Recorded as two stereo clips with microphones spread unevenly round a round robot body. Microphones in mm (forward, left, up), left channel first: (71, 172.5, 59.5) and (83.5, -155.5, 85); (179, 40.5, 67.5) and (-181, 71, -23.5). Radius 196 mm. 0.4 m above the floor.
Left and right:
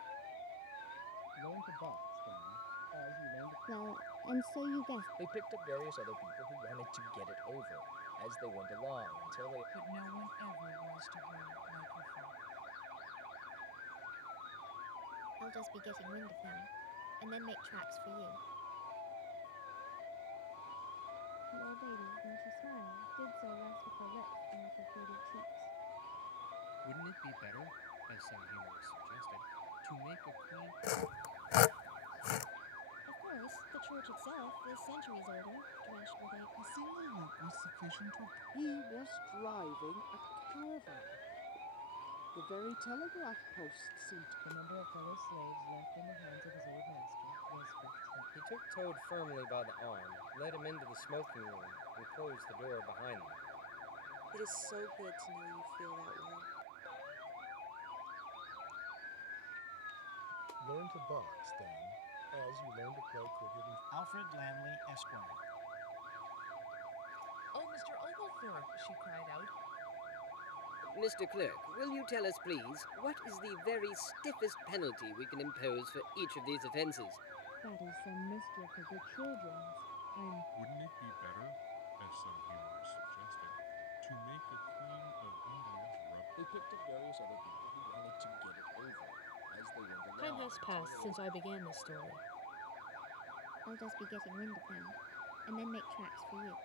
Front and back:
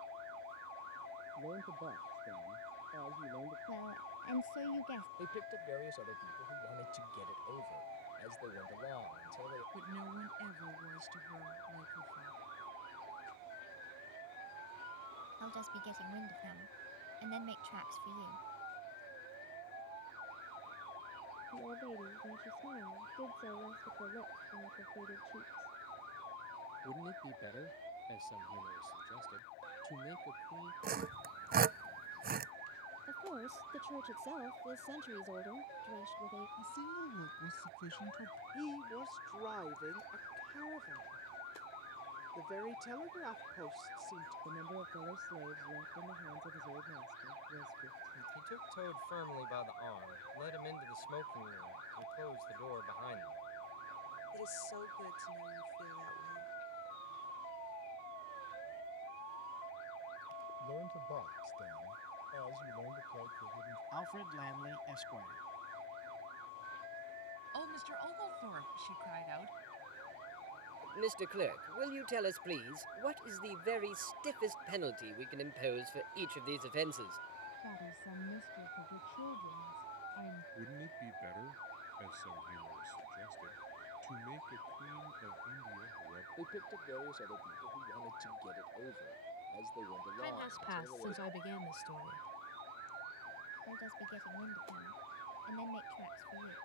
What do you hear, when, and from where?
1.4 s a man speaking: 105° left
3.7 s a woman speaking: 15° left
5.2 s a man speaking: straight ahead
9.7 s a woman speaking: 125° left
15.4 s a woman speaking: 140° right
21.5 s a woman speaking: 70° left
26.8 s a man speaking: 75° left
30.8 s sawing: 105° left
33.1 s a woman speaking: 90° left
36.6 s a woman speaking: 60° right
38.5 s a woman speaking: 125° left
44.5 s a woman speaking: 115° left
48.4 s a man speaking: 30° left
54.3 s a woman speaking: 25° right
60.6 s a man speaking: 50° right
63.9 s a man speaking: 80° left
67.5 s a woman speaking: 145° left
70.8 s a man speaking: 135° left
77.6 s a woman speaking: 30° left
80.5 s a man speaking: 110° left
86.4 s a man speaking: 75° left
90.2 s a woman speaking: 25° left
93.7 s a woman speaking: straight ahead